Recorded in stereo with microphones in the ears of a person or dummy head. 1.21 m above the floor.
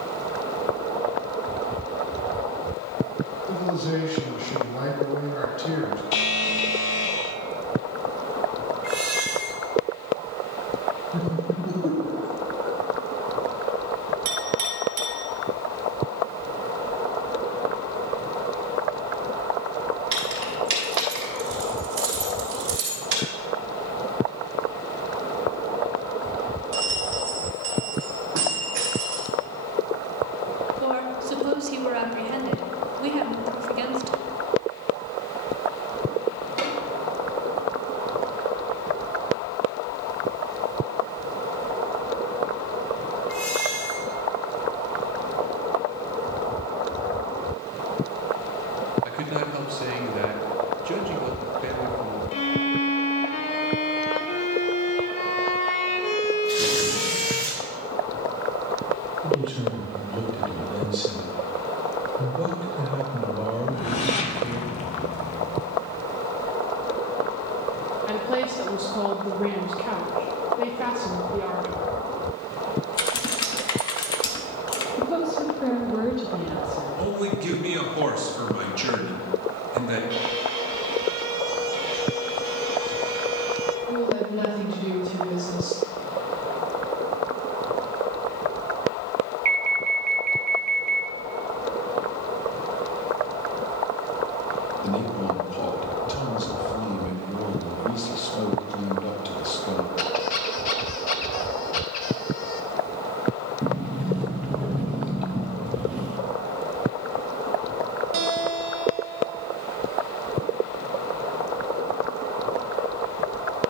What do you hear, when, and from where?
3.5 s a man speaking: 65° left (ahead or behind), 4 m
6.1 s a buzzer: 65° left (ahead or behind), 0.6 m
8.8 s a squeak: centre (ahead or behind), 1.1 m
11.1 s laughter: 5° left (ahead or behind), 1.5 m
14.2 s a clink: 85° right, 2.5 m
20.1 s keys jangling: 70° right (ahead or behind), 3 m
26.7 s a bell: 65° right (ahead or behind), 1.7 m
30.8 s a woman speaking: 75° right (ahead or behind), 1.1 m
36.6 s tapping: 45° right (ahead or behind), 3 m
43.3 s a squeak: 10° left (ahead or behind), 4.5 m
49.0 s a man speaking: 40° right (ahead or behind), 1.0 m
52.3 s a violin: 30° left (ahead or behind), 0.7 m
56.5 s tearing paper: 5° left (ahead or behind), 4.5 m
59.2 s a man speaking: 25° right (ahead or behind), 1.9 m
63.6 s a whoosh: 40° left (ahead or behind), 0.6 m
68.1 s a woman speaking: 10° right (ahead or behind), 0.6 m
72.9 s typing on a keyboard: 30° left (ahead or behind), 0.8 m
75.0 s a woman speaking: 5° right (ahead or behind), 0.8 m
77.0 s a man speaking: 75° right (ahead or behind), 1.9 m
80.1 s a violin: 25° right (ahead or behind), 1.4 m
83.9 s a woman speaking: 25° left (ahead or behind), 3.5 m
89.5 s an alarm: 45° right (ahead or behind), 0.6 m
94.8 s a man speaking: 40° left (ahead or behind), 1.7 m
100.0 s a squeak: 40° left (ahead or behind), 0.7 m
103.6 s a sliding door: 10° right (ahead or behind), 0.9 m
108.1 s a guitar: 65° right (ahead or behind), 2 m